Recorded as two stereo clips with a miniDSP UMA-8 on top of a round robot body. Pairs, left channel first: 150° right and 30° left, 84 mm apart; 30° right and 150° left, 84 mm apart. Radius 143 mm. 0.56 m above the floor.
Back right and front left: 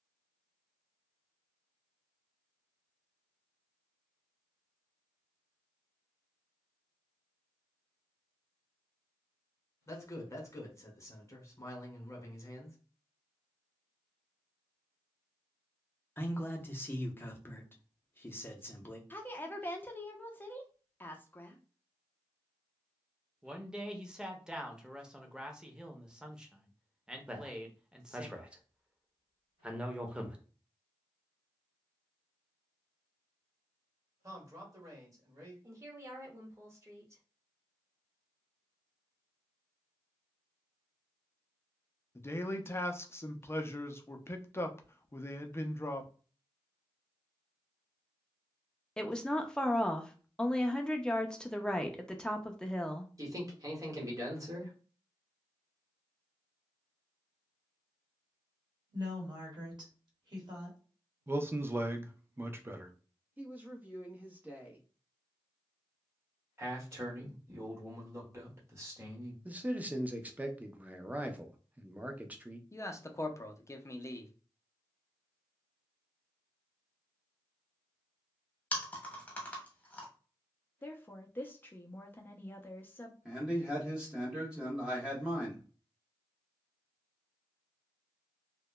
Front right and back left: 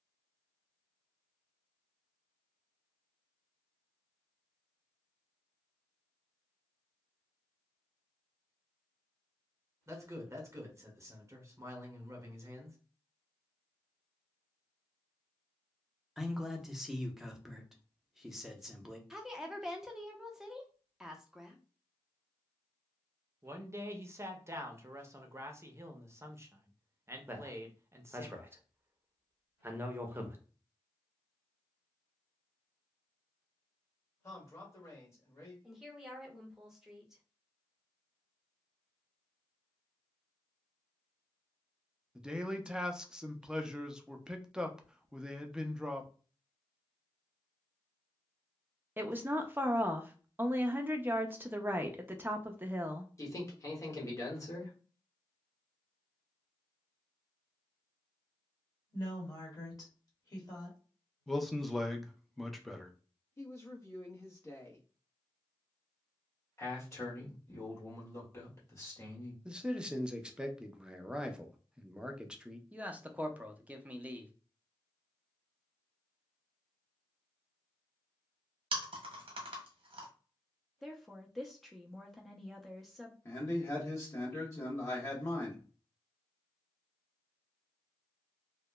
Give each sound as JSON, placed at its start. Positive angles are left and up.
{"t": 9.9, "sound": "a man speaking", "azimuth_deg": 175, "distance_m": 1.2}
{"t": 16.2, "sound": "a man speaking", "azimuth_deg": -130, "distance_m": 0.8}
{"t": 19.1, "sound": "a woman speaking", "azimuth_deg": -135, "distance_m": 0.8}
{"t": 23.4, "sound": "a man speaking", "azimuth_deg": 110, "distance_m": 0.7}
{"t": 27.3, "sound": "a man speaking", "azimuth_deg": 100, "distance_m": 0.8}
{"t": 34.2, "sound": "a man speaking", "azimuth_deg": 5, "distance_m": 1.6}
{"t": 35.6, "sound": "a woman speaking", "azimuth_deg": 70, "distance_m": 1.1}
{"t": 42.1, "sound": "a man speaking", "azimuth_deg": -135, "distance_m": 0.6}
{"t": 49.0, "sound": "a woman speaking", "azimuth_deg": 140, "distance_m": 0.6}
{"t": 53.2, "sound": "a man speaking", "azimuth_deg": 5, "distance_m": 1.3}
{"t": 58.9, "sound": "a woman speaking", "azimuth_deg": 10, "distance_m": 1.4}
{"t": 61.3, "sound": "a man speaking", "azimuth_deg": 60, "distance_m": 0.6}
{"t": 63.4, "sound": "a woman speaking", "azimuth_deg": -20, "distance_m": 1.0}
{"t": 66.6, "sound": "a man speaking", "azimuth_deg": 0, "distance_m": 1.5}
{"t": 69.5, "sound": "a man speaking", "azimuth_deg": 80, "distance_m": 0.6}
{"t": 72.7, "sound": "a man speaking", "azimuth_deg": -155, "distance_m": 0.6}
{"t": 78.7, "sound": "chewing", "azimuth_deg": 135, "distance_m": 0.6}
{"t": 80.8, "sound": "a woman speaking", "azimuth_deg": -115, "distance_m": 0.6}
{"t": 83.2, "sound": "a man speaking", "azimuth_deg": -40, "distance_m": 1.3}